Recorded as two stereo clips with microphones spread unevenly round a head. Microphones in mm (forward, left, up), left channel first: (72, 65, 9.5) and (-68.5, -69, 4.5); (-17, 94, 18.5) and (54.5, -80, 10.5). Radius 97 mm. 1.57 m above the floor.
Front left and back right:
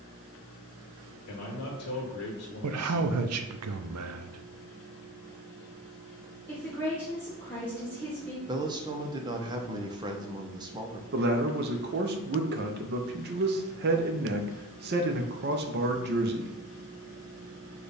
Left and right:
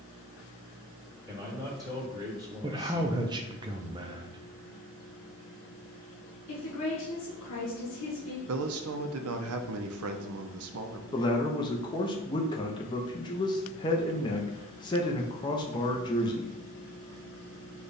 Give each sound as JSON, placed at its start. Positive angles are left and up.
{"t": 1.3, "sound": "a man speaking", "azimuth_deg": 5, "distance_m": 1.3}
{"t": 2.6, "sound": "a man speaking", "azimuth_deg": -140, "distance_m": 0.5}
{"t": 6.5, "sound": "a woman speaking", "azimuth_deg": 125, "distance_m": 1.0}
{"t": 8.4, "sound": "a man speaking", "azimuth_deg": -65, "distance_m": 0.6}
{"t": 11.1, "sound": "a man speaking", "azimuth_deg": 180, "distance_m": 0.6}